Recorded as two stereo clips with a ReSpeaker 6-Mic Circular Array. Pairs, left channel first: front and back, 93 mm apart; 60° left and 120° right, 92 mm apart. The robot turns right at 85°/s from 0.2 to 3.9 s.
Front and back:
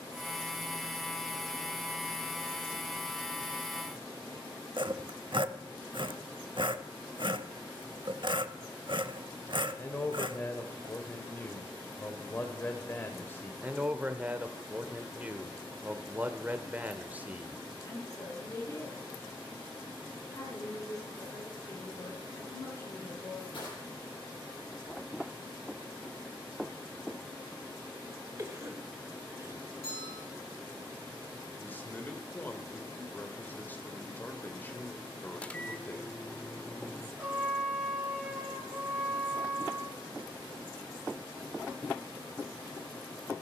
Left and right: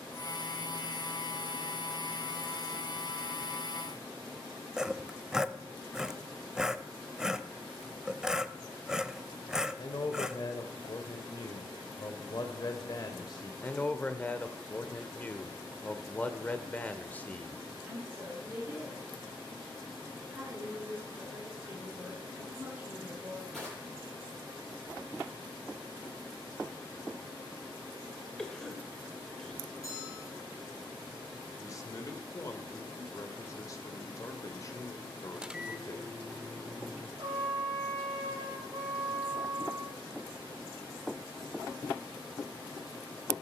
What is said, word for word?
And overhead a portent view of blood-red banner see. And overhead a portent view of blood-red banner see. And so they did. Hallelujah. Represents the retardation of character of day.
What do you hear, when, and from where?
4.8 s sawing: 160° left, 0.6 m
9.8 s a man speaking: 55° left, 1.3 m
13.6 s a man speaking: 120° left, 1.1 m
17.9 s a woman speaking: 50° right, 5.5 m
23.5 s crushing: 25° right, 9 m
28.4 s a cough: 145° left, 1.9 m
29.8 s a bell: 5° left, 9 m
31.6 s a man speaking: 55° left, 1.7 m
35.4 s a microwave: 55° right, 0.6 m
37.2 s a trumpet: 95° right, 4 m